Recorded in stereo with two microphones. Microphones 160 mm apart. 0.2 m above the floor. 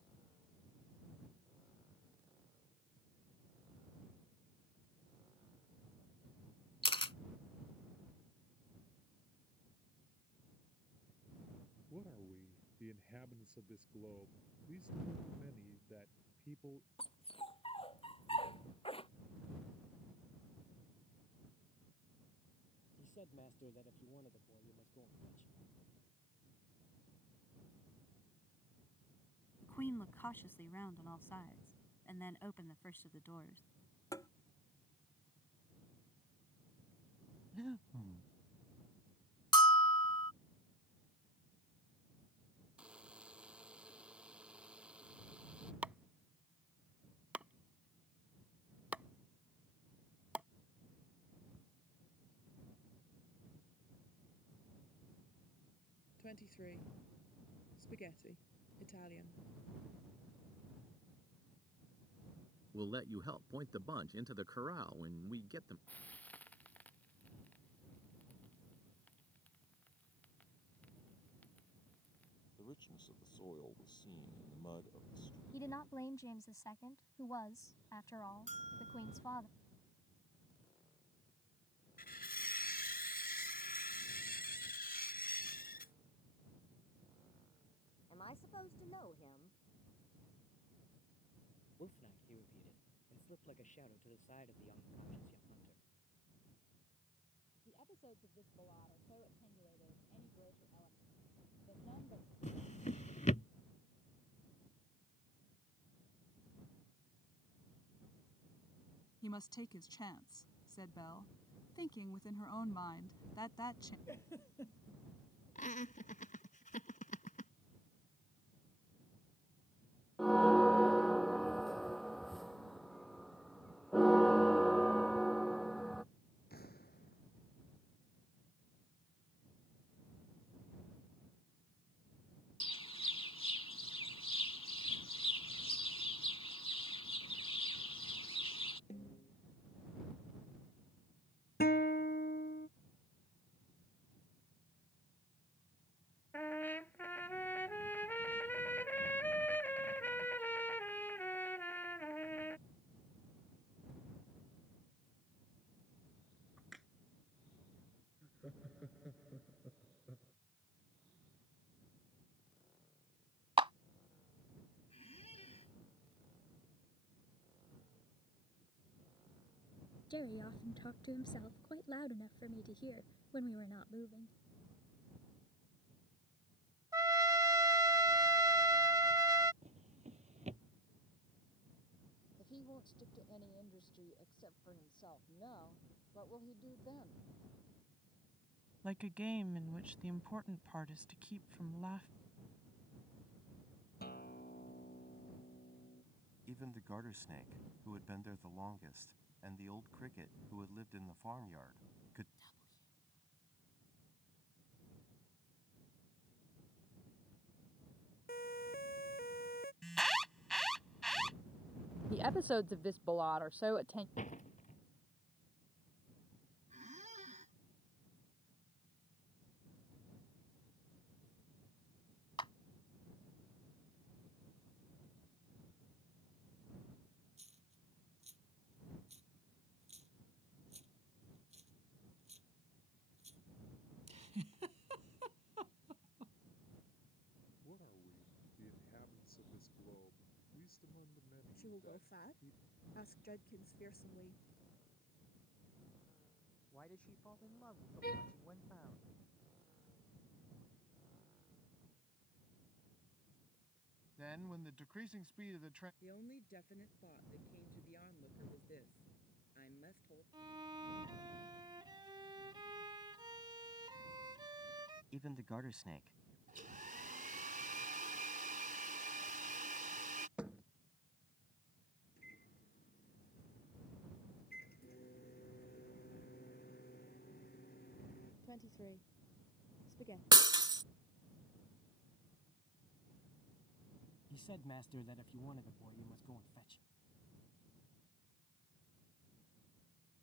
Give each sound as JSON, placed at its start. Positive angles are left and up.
{"t": 6.8, "sound": "a camera shutter", "side_deg": 35}
{"t": 11.9, "sound": "a man speaking", "side_deg": -5}
{"t": 17.0, "sound": "a dog barking", "side_deg": 35}
{"t": 23.0, "sound": "a man speaking", "side_deg": 50}
{"t": 29.6, "sound": "a woman speaking", "side_deg": 15}
{"t": 34.1, "sound": "tapping", "side_deg": 20}
{"t": 37.5, "sound": "breathing", "side_deg": -5}
{"t": 39.5, "sound": "a bell", "side_deg": 25}
{"t": 42.8, "sound": "a buzzer", "side_deg": -5}
{"t": 45.8, "sound": "chopping", "side_deg": -10}
{"t": 51.5, "sound": "ticking", "side_deg": 5}
{"t": 56.2, "sound": "a woman speaking", "side_deg": 65}
{"t": 62.7, "sound": "a man speaking", "side_deg": -25}
{"t": 65.9, "sound": "frying", "side_deg": 10}
{"t": 72.6, "sound": "a man speaking", "side_deg": 30}
{"t": 75.5, "sound": "a woman speaking", "side_deg": 20}
{"t": 78.5, "sound": "a bell", "side_deg": -50}
{"t": 82.0, "sound": "cutlery clinking", "side_deg": 70}
{"t": 88.1, "sound": "a woman speaking", "side_deg": 40}
{"t": 91.8, "sound": "a man speaking", "side_deg": 50}
{"t": 97.7, "sound": "a woman speaking", "side_deg": 40}
{"t": 102.4, "sound": "a drawer", "side_deg": 50}
{"t": 109.2, "sound": "a woman speaking", "side_deg": 25}
{"t": 114.1, "sound": "a giggle", "side_deg": 15}
{"t": 115.5, "sound": "laughter", "side_deg": 55}
{"t": 120.2, "sound": "a bell", "side_deg": 0}
{"t": 126.5, "sound": "an explosion", "side_deg": 80}
{"t": 132.6, "sound": "a bird", "side_deg": 35}
{"t": 138.9, "sound": "a snare drum", "side_deg": 45}
{"t": 141.6, "sound": "a guitar", "side_deg": 85}
{"t": 146.3, "sound": "a trumpet", "side_deg": 10}
{"t": 156.6, "sound": "a crack", "side_deg": 0}
{"t": 158.2, "sound": "laughter", "side_deg": 0}
{"t": 163.6, "sound": "a clap", "side_deg": -35}
{"t": 164.9, "sound": "a squeak", "side_deg": 40}
{"t": 170.1, "sound": "a woman speaking", "side_deg": 30}
{"t": 176.9, "sound": "a trumpet", "side_deg": -25}
{"t": 179.6, "sound": "a drawer", "side_deg": -45}
{"t": 182.4, "sound": "a woman speaking", "side_deg": 30}
{"t": 188.8, "sound": "a woman speaking", "side_deg": -10}
{"t": 194.0, "sound": "a guitar", "side_deg": 80}
{"t": 196.5, "sound": "a man speaking", "side_deg": -15}
{"t": 202.4, "sound": "whispering", "side_deg": 25}
{"t": 208.3, "sound": "a siren", "side_deg": 70}
{"t": 209.8, "sound": "an alarm", "side_deg": 0}
{"t": 212.1, "sound": "a woman speaking", "side_deg": -10}
{"t": 214.2, "sound": "a door slam", "side_deg": 50}
{"t": 216.7, "sound": "a squeak", "side_deg": -50}
{"t": 222.4, "sound": "a clap", "side_deg": 35}
{"t": 227.4, "sound": "a dropped coin", "side_deg": -45}
{"t": 234.1, "sound": "a giggle", "side_deg": -40}
{"t": 237.6, "sound": "a man speaking", "side_deg": 75}
{"t": 241.6, "sound": "a woman speaking", "side_deg": 75}
{"t": 246.7, "sound": "a man speaking", "side_deg": 10}
{"t": 248.0, "sound": "a violin", "side_deg": 75}
{"t": 254.2, "sound": "a man speaking", "side_deg": -5}
{"t": 256.0, "sound": "a woman speaking", "side_deg": 65}
{"t": 260.3, "sound": "a violin", "side_deg": -30}
{"t": 265.1, "sound": "a man speaking", "side_deg": -5}
{"t": 266.5, "sound": "a hair dryer", "side_deg": -60}
{"t": 270.4, "sound": "a thud", "side_deg": -10}
{"t": 272.2, "sound": "a microwave", "side_deg": 85}
{"t": 278.4, "sound": "a woman speaking", "side_deg": 20}
{"t": 280.3, "sound": "breaking glass", "side_deg": -25}
{"t": 284.3, "sound": "a man speaking", "side_deg": 35}